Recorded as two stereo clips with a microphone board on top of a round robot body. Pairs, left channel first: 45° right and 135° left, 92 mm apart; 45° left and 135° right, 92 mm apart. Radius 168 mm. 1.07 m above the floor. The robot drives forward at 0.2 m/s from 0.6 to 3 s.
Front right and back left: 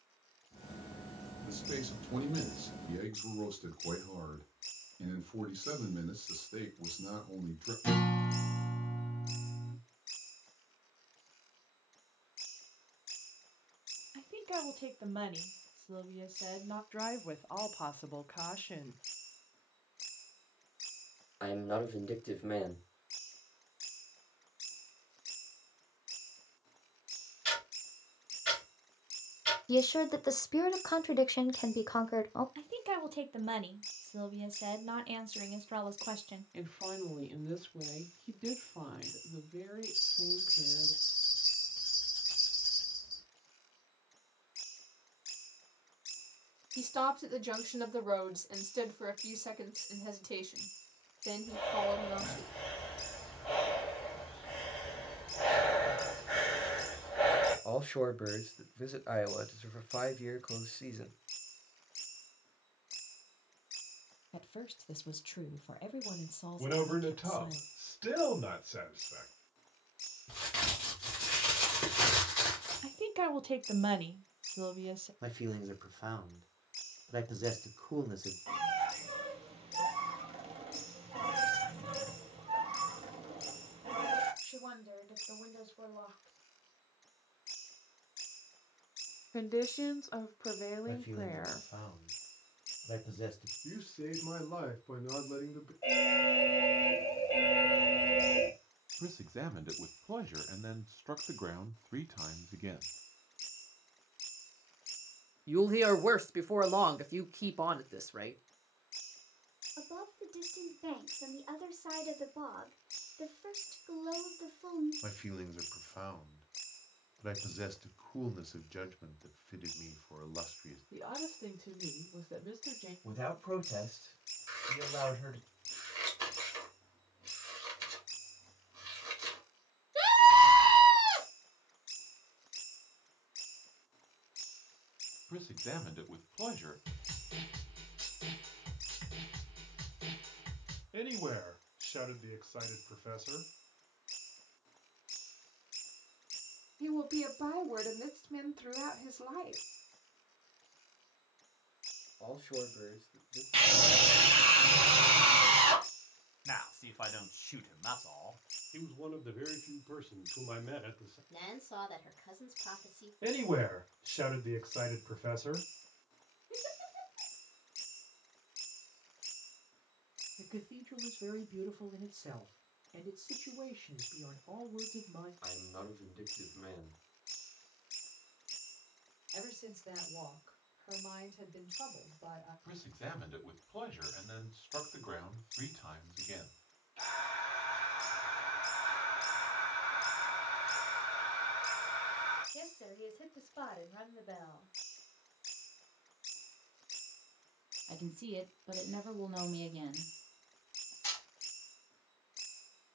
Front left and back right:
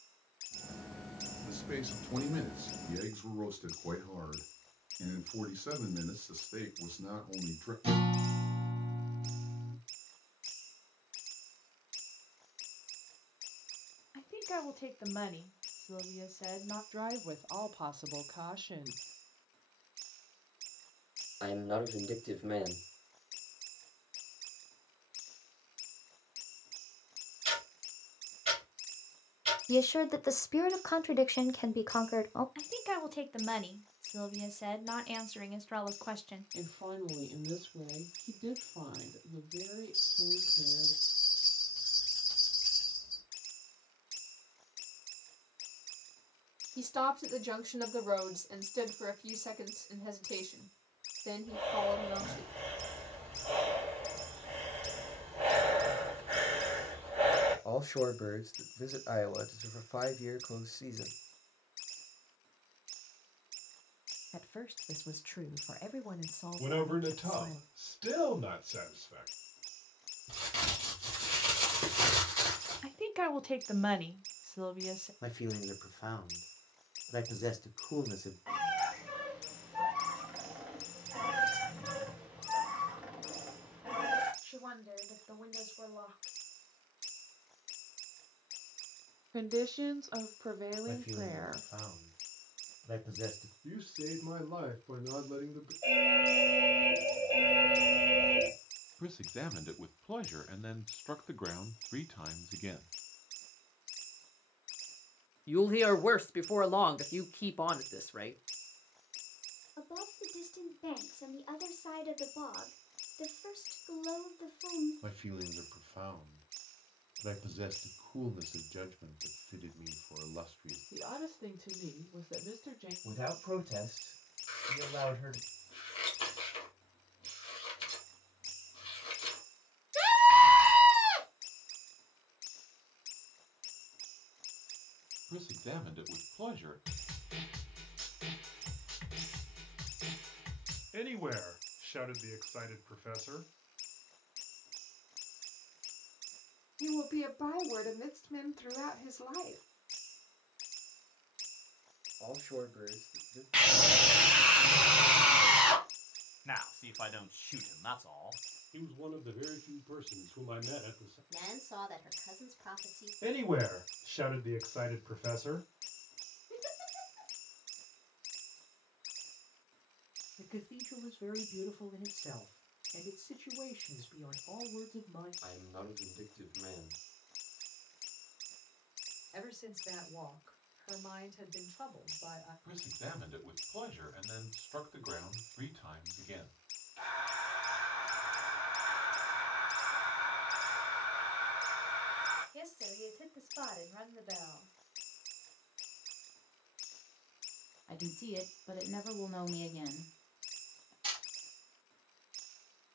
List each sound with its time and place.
1.4 s a man speaking: 145° left, 0.7 m; by 7.7 s 155° left, 1.0 m
7.8 s a guitar: 120° right, 1.1 m
14.1 s a woman speaking: 110° left, 0.6 m
16.9 s a woman speaking: 110° right, 0.5 m
21.4 s a man speaking: 115° right, 1.7 m
27.4 s ticking: 125° right, 1.9 m
29.7 s a woman speaking: 5° right, 0.5 m
32.5 s a woman speaking: 135° left, 0.6 m
36.5 s a woman speaking: 145° right, 0.8 m
39.9 s a bell: 160° left, 0.9 m
46.8 s a woman speaking: straight behind, 0.8 m
51.5 s breathing: 125° right, 1.6 m
57.6 s a man speaking: 25° left, 0.7 m
64.3 s a woman speaking: 25° right, 0.5 m
66.6 s a man speaking: 155° right, 1.2 m
70.3 s a crack: 125° right, 0.8 m
72.8 s a woman speaking: 145° left, 0.5 m
75.2 s a man speaking: 95° left, 0.6 m
78.5 s a squeak: 150° left, 0.7 m
84.4 s a woman speaking: 150° left, 1.2 m
89.3 s a woman speaking: 95° right, 0.6 m
90.9 s a man speaking: 65° right, 0.7 m
93.6 s a man speaking: 120° right, 1.0 m
95.8 s an alarm: 90° right, 1.6 m
99.0 s a man speaking: 120° left, 0.5 m
105.5 s a woman speaking: 100° left, 0.6 m
109.8 s a woman speaking: 90° left, 0.9 m
115.0 s a man speaking: 135° right, 0.7 m
120.9 s a woman speaking: straight behind, 0.8 m
123.0 s a man speaking: 145° right, 1.2 m
124.5 s scissors: 80° left, 0.8 m
129.9 s a scream: 155° left, 1.0 m
135.3 s a man speaking: 115° right, 0.8 m
136.9 s a snare drum: 145° left, 1.5 m
140.9 s a man speaking: 150° left, 0.7 m
146.8 s a woman speaking: 105° left, 0.8 m
152.2 s a man speaking: 80° right, 1.2 m
153.5 s a scream: 145° left, 1.3 m
156.4 s a man speaking: 5° right, 0.8 m
158.7 s a man speaking: 140° right, 1.1 m
161.3 s a woman speaking: 75° right, 1.3 m
163.2 s a man speaking: 170° left, 0.9 m
166.5 s a giggle: 135° left, 0.9 m
170.4 s a man speaking: 105° left, 0.9 m
175.4 s a man speaking: 125° right, 1.8 m
179.3 s a woman speaking: 135° left, 1.2 m
182.6 s a man speaking: 125° right, 1.6 m
187.0 s breathing: 130° left, 1.2 m
192.5 s a woman speaking: 85° right, 1.2 m
197.9 s a woman speaking: 110° left, 0.7 m
201.0 s a camera shutter: 105° right, 1.2 m